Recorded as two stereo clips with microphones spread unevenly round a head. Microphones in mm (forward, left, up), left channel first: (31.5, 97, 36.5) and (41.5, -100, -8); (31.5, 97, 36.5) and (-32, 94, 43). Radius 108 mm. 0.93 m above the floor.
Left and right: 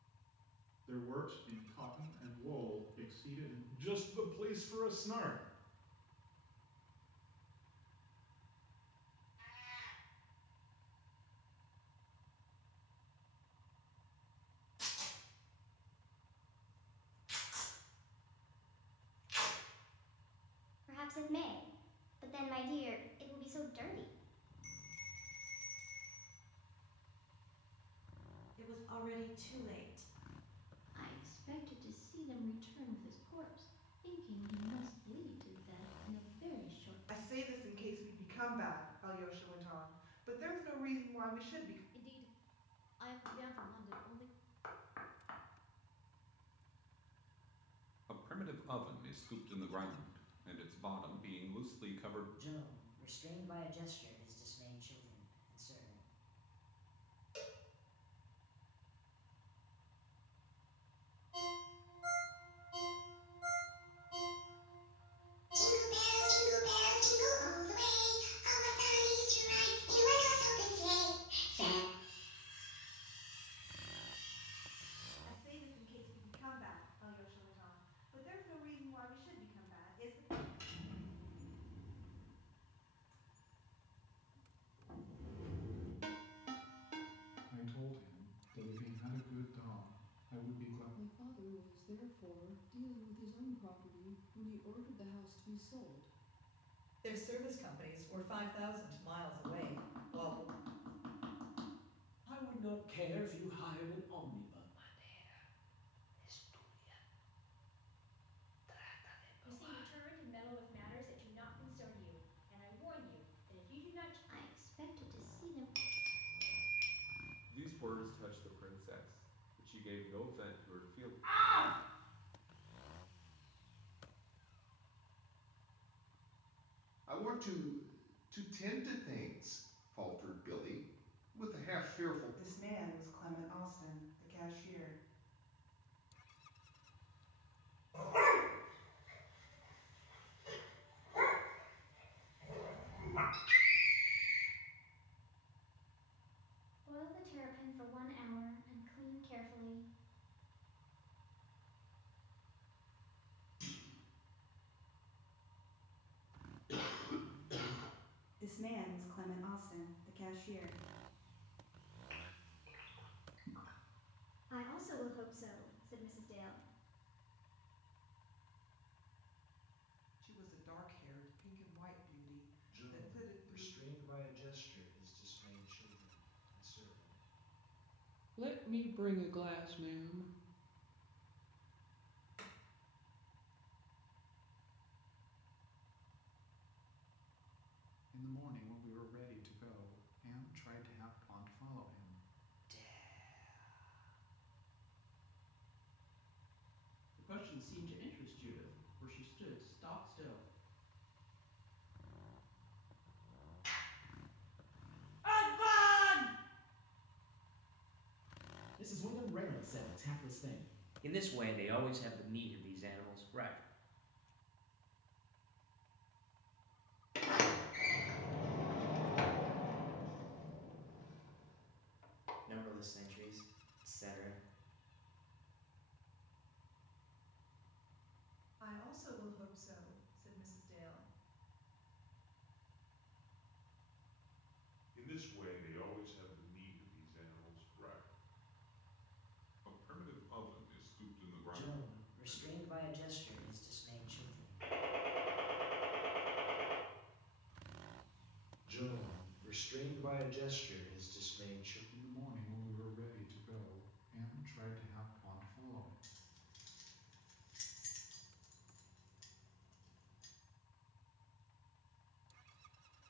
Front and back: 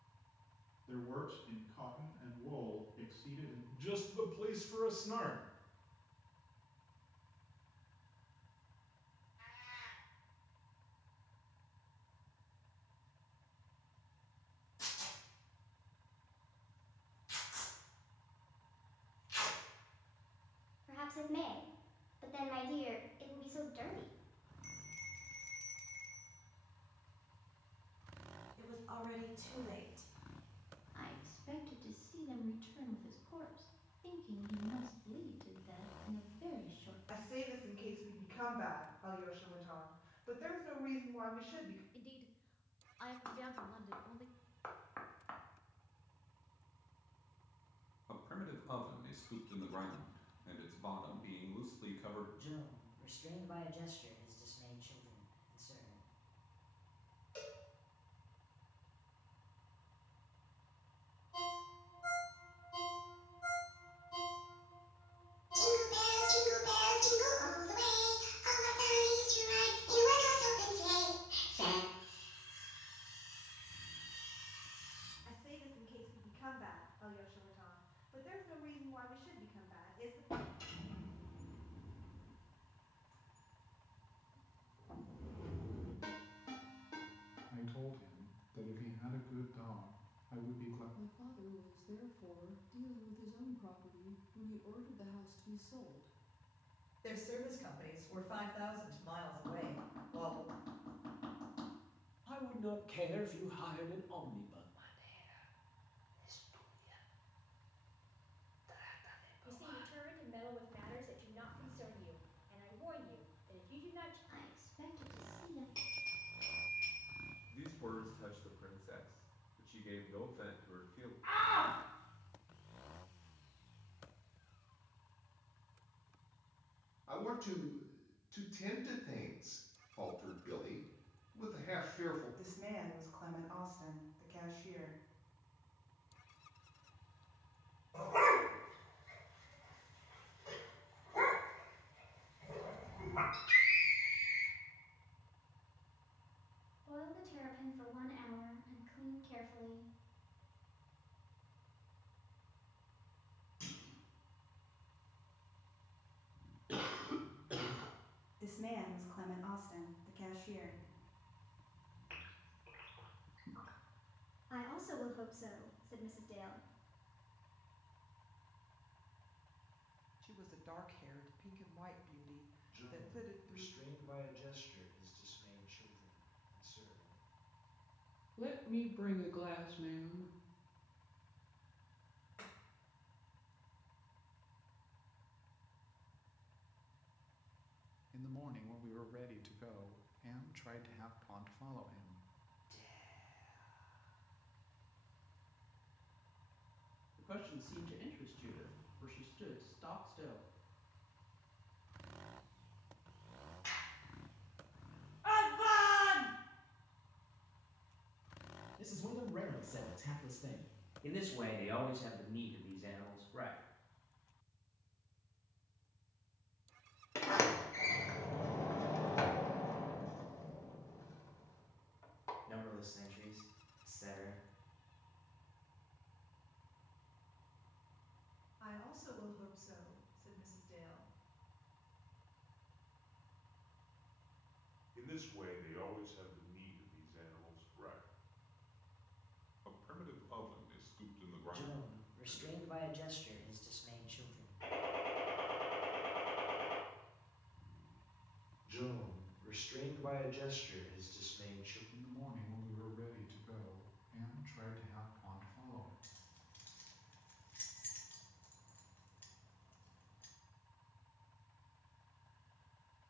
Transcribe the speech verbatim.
Their works in cotton and wool exceeded just the place for a snark. Perhaps it may. But then, my dear, it will be so dirty. It was already too late. I expected to see them return with his corpse, thinking he must bleed to death in a very short time. I say this in case we become bad, Alyosha went on. But there's no reason why we should be. Indeed, I have come down from London only... A primitive oven is scooped in the ground, and its bottom being loosely covered... Gentlemen, restrained by a gesture his dismayed children inserted. I say this in case we become bad, Alyosha went on. But there's no reason why we should become bad, is the... I told him that if he had a good dog, I would be glad. My father was therefore dealing with his own property when he ordered the house to be sold. Their service companies were five thousand miles away, while... I would not care if you hired an omnibus. You seem determined to meddle with matters that do not concern you, and I warn you that if you do not... I expected to see them... These words touched the princess, but she gave no vent to her feelings. Ah! I want to... to tend to things, faltered Billy, with a half-fearful... This man was Clement Austin, the cashier. Boil the terrapin for one hour and clean carefully. This man was Clement Austin, the cashier. I also will hope so, said Missus Dale. She was a dark-haired, pink and white beauty that flitted through... Restrained by a gesture his dismayed children inserted. Let me bring a glass, ma'am. In the morning, when we were ready to go, Ham tried to have Pond follow him. The question seemed to interest Judith, for she stood stock still. Edmund! Missus Wyndham rarely said a tactless thing. In this way, they always have the meat of these animals right. Numberless entries, et cetera. I also will hope so, said Missus Dale. In this way, they always have the meat of these animals right. A primitive oven is scooped in the ground. Gentlemen, restrained by a gesture his dismayed children. Gentlemen, restrained by a gesture his dismayed children. In the morning, when we were ready to go, Ham tried to have Pond follow him.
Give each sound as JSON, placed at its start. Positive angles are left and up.
{"t": 0.9, "sound": "a man speaking", "azimuth_deg": -20, "distance_m": 1.6}
{"t": 3.7, "sound": "a man speaking", "azimuth_deg": -50, "distance_m": 0.8}
{"t": 9.4, "sound": "a cat meowing", "azimuth_deg": -15, "distance_m": 1.5}
{"t": 14.8, "sound": "tearing paper", "azimuth_deg": -5, "distance_m": 1.1}
{"t": 20.9, "sound": "a woman speaking", "azimuth_deg": -30, "distance_m": 0.8}
{"t": 24.6, "sound": "a bell", "azimuth_deg": 95, "distance_m": 1.1}
{"t": 28.6, "sound": "a woman speaking", "azimuth_deg": 155, "distance_m": 1.1}
{"t": 30.9, "sound": "a woman speaking", "azimuth_deg": 55, "distance_m": 1.3}
{"t": 37.1, "sound": "a woman speaking", "azimuth_deg": -75, "distance_m": 0.8}
{"t": 41.9, "sound": "a woman speaking", "azimuth_deg": 45, "distance_m": 0.5}
{"t": 43.2, "sound": "knocking", "azimuth_deg": 65, "distance_m": 0.8}
{"t": 48.1, "sound": "a man speaking", "azimuth_deg": -10, "distance_m": 0.7}
{"t": 52.4, "sound": "a man speaking", "azimuth_deg": -30, "distance_m": 1.0}
{"t": 57.4, "sound": "a cowbell", "azimuth_deg": -30, "distance_m": 0.9}
{"t": 61.3, "sound": "a ringtone", "azimuth_deg": -15, "distance_m": 1.6}
{"t": 65.5, "sound": "singing", "azimuth_deg": 40, "distance_m": 1.1}
{"t": 71.9, "sound": "cutlery clinking", "azimuth_deg": 45, "distance_m": 0.8}
{"t": 75.2, "sound": "a woman speaking", "azimuth_deg": 70, "distance_m": 1.1}
{"t": 80.3, "sound": "a drawer", "azimuth_deg": -10, "distance_m": 1.2}
{"t": 86.0, "sound": "a ringtone", "azimuth_deg": -35, "distance_m": 0.6}
{"t": 87.5, "sound": "a man speaking", "azimuth_deg": 50, "distance_m": 0.9}
{"t": 91.0, "sound": "a woman speaking", "azimuth_deg": 25, "distance_m": 0.9}
{"t": 97.0, "sound": "a woman speaking", "azimuth_deg": -35, "distance_m": 1.2}
{"t": 99.4, "sound": "tapping", "azimuth_deg": -25, "distance_m": 1.5}
{"t": 102.3, "sound": "a man speaking", "azimuth_deg": 70, "distance_m": 1.0}
{"t": 104.8, "sound": "whispering", "azimuth_deg": -170, "distance_m": 0.5}
{"t": 109.4, "sound": "a woman speaking", "azimuth_deg": 135, "distance_m": 1.0}
{"t": 114.3, "sound": "a woman speaking", "azimuth_deg": -10, "distance_m": 1.2}
{"t": 115.8, "sound": "a bell", "azimuth_deg": -60, "distance_m": 0.6}
{"t": 117.5, "sound": "a man speaking", "azimuth_deg": -25, "distance_m": 0.8}
{"t": 121.2, "sound": "a shout", "azimuth_deg": 15, "distance_m": 1.5}
{"t": 127.1, "sound": "a man speaking", "azimuth_deg": -20, "distance_m": 1.1}
{"t": 132.4, "sound": "a woman speaking", "azimuth_deg": 155, "distance_m": 0.9}
{"t": 137.9, "sound": "a dog barking", "azimuth_deg": 40, "distance_m": 1.4}
{"t": 143.3, "sound": "a scream", "azimuth_deg": 0, "distance_m": 1.8}
{"t": 146.9, "sound": "a woman speaking", "azimuth_deg": 5, "distance_m": 1.6}
{"t": 153.6, "sound": "a clunk", "azimuth_deg": 55, "distance_m": 1.3}
{"t": 156.7, "sound": "a cough", "azimuth_deg": 120, "distance_m": 0.8}
{"t": 158.4, "sound": "a woman speaking", "azimuth_deg": 25, "distance_m": 1.0}
{"t": 162.1, "sound": "a gasp", "azimuth_deg": -165, "distance_m": 0.8}
{"t": 164.5, "sound": "a woman speaking", "azimuth_deg": 50, "distance_m": 1.0}
{"t": 170.2, "sound": "a woman speaking", "azimuth_deg": 105, "distance_m": 0.5}
{"t": 172.7, "sound": "a man speaking", "azimuth_deg": 65, "distance_m": 1.6}
{"t": 178.4, "sound": "a woman speaking", "azimuth_deg": -50, "distance_m": 0.5}
{"t": 182.4, "sound": "chopping", "azimuth_deg": -60, "distance_m": 1.2}
{"t": 188.1, "sound": "a man speaking", "azimuth_deg": 90, "distance_m": 0.6}
{"t": 192.7, "sound": "whispering", "azimuth_deg": -50, "distance_m": 0.7}
{"t": 197.2, "sound": "a woman speaking", "azimuth_deg": 45, "distance_m": 1.1}
{"t": 203.6, "sound": "a crack", "azimuth_deg": 40, "distance_m": 1.5}
{"t": 205.2, "sound": "a shout", "azimuth_deg": 15, "distance_m": 1.2}
{"t": 208.8, "sound": "a man speaking", "azimuth_deg": 30, "distance_m": 1.5}
{"t": 211.0, "sound": "a man speaking", "azimuth_deg": -55, "distance_m": 0.6}
{"t": 217.2, "sound": "a sliding door", "azimuth_deg": 50, "distance_m": 0.5}
{"t": 222.5, "sound": "a man speaking", "azimuth_deg": -70, "distance_m": 0.8}
{"t": 228.6, "sound": "a woman speaking", "azimuth_deg": -25, "distance_m": 1.4}
{"t": 234.9, "sound": "a man speaking", "azimuth_deg": 145, "distance_m": 1.0}
{"t": 239.7, "sound": "a man speaking", "azimuth_deg": 80, "distance_m": 1.1}
{"t": 241.5, "sound": "a man speaking", "azimuth_deg": 75, "distance_m": 1.0}
{"t": 244.6, "sound": "a gunshot", "azimuth_deg": 5, "distance_m": 1.4}
{"t": 248.7, "sound": "a man speaking", "azimuth_deg": -45, "distance_m": 1.2}
{"t": 251.9, "sound": "a man speaking", "azimuth_deg": 55, "distance_m": 1.8}
{"t": 256.0, "sound": "keys jangling", "azimuth_deg": 65, "distance_m": 0.7}